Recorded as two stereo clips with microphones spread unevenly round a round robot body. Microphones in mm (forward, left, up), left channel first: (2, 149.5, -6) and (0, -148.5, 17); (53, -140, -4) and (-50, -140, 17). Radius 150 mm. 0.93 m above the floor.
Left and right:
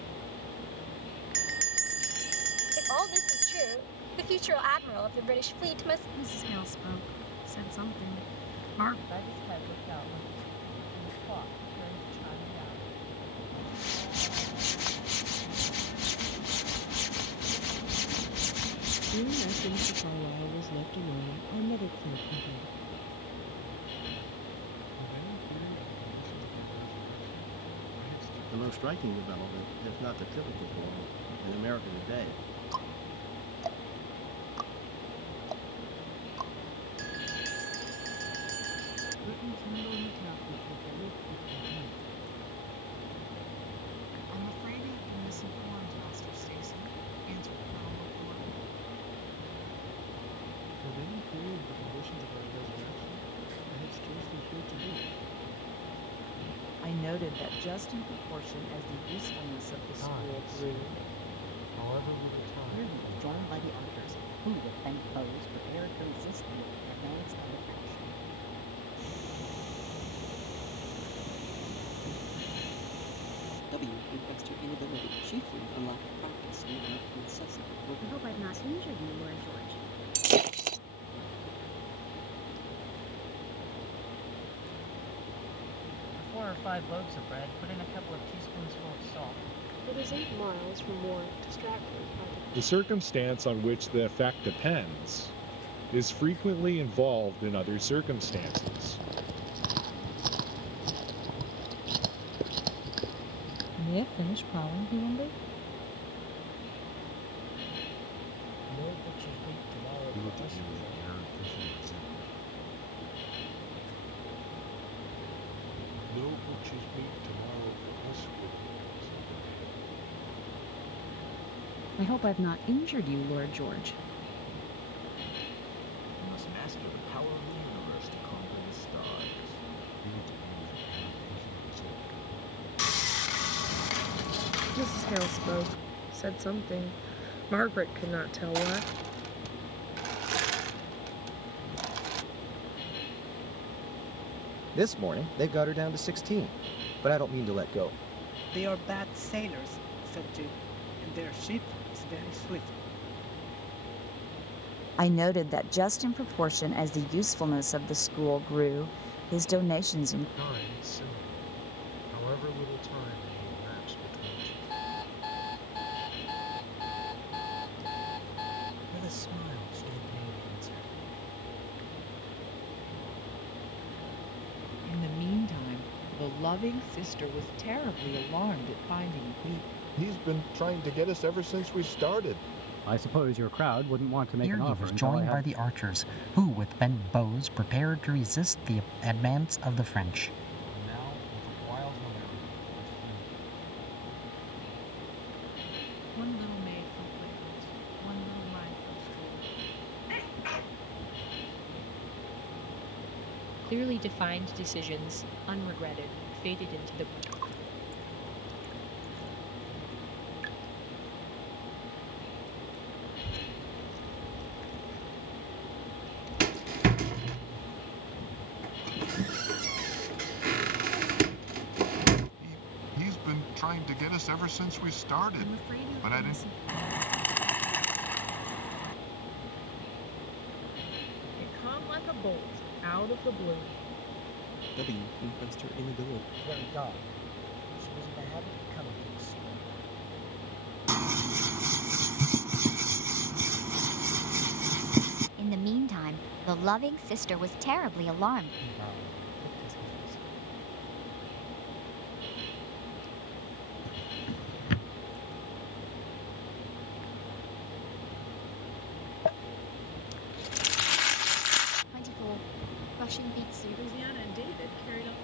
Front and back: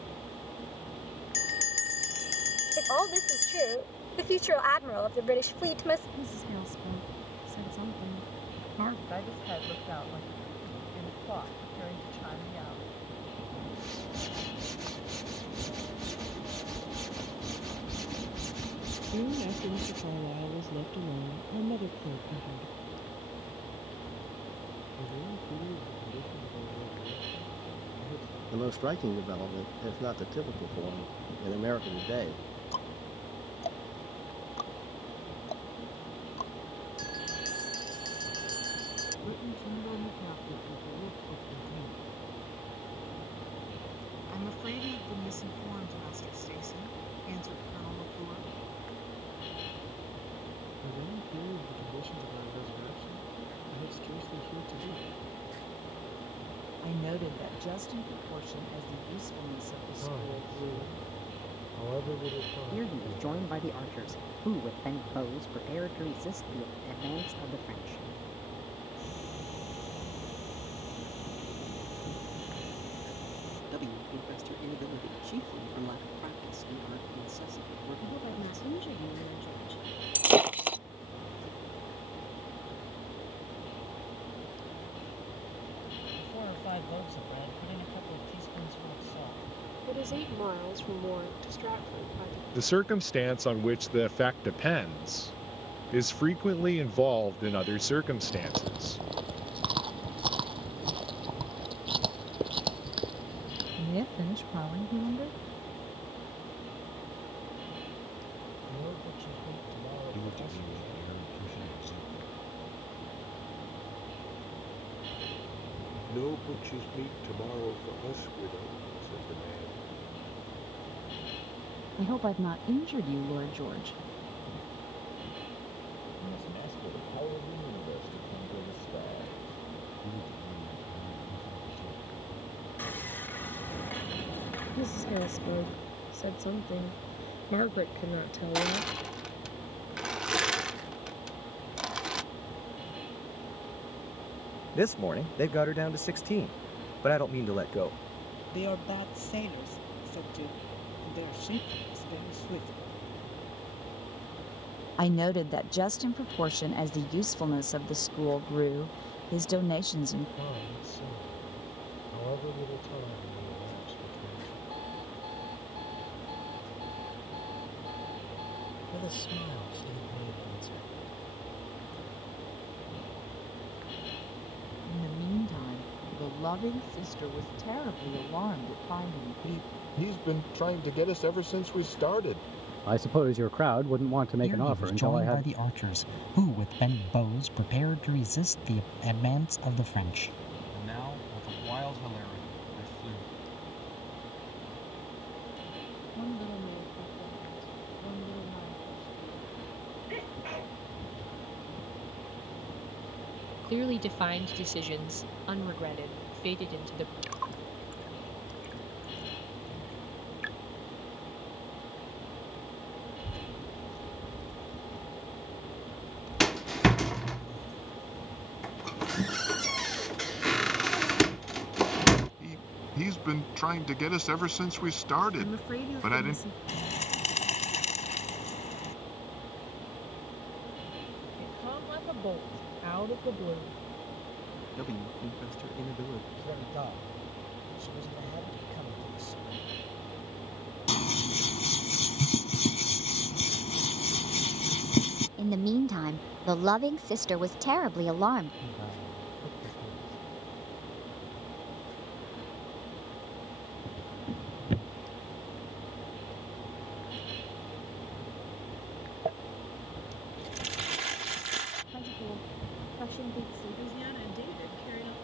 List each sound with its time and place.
1.3 s a bell: 5° right
2.8 s a woman speaking: 65° right
6.2 s a woman speaking: 140° left
9.1 s a woman speaking: 80° right
13.5 s a whoosh: 105° left
19.0 s a woman speaking: 145° left
25.0 s a man speaking: 65° left
28.5 s a man speaking: 125° right
32.7 s ticking: 10° right
37.0 s a bell: 145° right
39.2 s a man speaking: 25° right
44.3 s a woman speaking: 120° right
50.8 s a man speaking: 160° right
56.8 s a woman speaking: 170° left
60.0 s a man speaking: 95° left
62.7 s a man speaking: 90° right
69.0 s ticking: straight ahead
73.7 s a man speaking: 160° left
78.0 s a woman speaking: 5° right
80.2 s breaking glass: 130° right
86.2 s a man speaking: 5° left
89.9 s a woman speaking: 160° right
92.5 s a man speaking: 50° right
98.2 s chewing: 155° right
103.8 s a woman speaking: 140° left
108.7 s a man speaking: 150° left
110.1 s a man speaking: 10° left
116.0 s a man speaking: 65° right
122.0 s a woman speaking: 130° left
126.2 s a man speaking: 55° left
130.0 s a man speaking: 60° left
132.8 s sawing: 75° left
134.8 s a woman speaking: straight ahead
138.6 s crushing: 95° right
144.8 s a man speaking: 15° right
148.5 s a man speaking: straight ahead
155.0 s a woman speaking: 15° left
160.4 s a man speaking: 40° left
164.7 s an alarm clock: 110° left
168.9 s a man speaking: 40° right
174.9 s a woman speaking: 35° left
179.4 s a man speaking: 20° right
182.9 s a man speaking: 120° right
184.4 s a man speaking: 5° right
190.7 s a man speaking: 90° right
196.2 s a woman speaking: 50° left
200.1 s a sneeze: 125° left
203.6 s a woman speaking: 160° right
207.2 s a splash: 105° right
213.2 s a child speaking: 30° left
216.4 s a rattle: 105° right
222.4 s a man speaking: 95° right
225.4 s a woman speaking: 70° right
226.7 s a bird: 5° left
231.4 s a woman speaking: 145° left
234.8 s a man speaking: 55° left
236.3 s a man speaking: 175° right
240.9 s scissors: 10° right
245.4 s a woman speaking: 120° right
248.6 s a man speaking: 75° left
253.8 s a drawer: 120° left
259.2 s crumpling: 135° left
261.9 s a woman speaking: 70° left
263.8 s a woman speaking: 20° left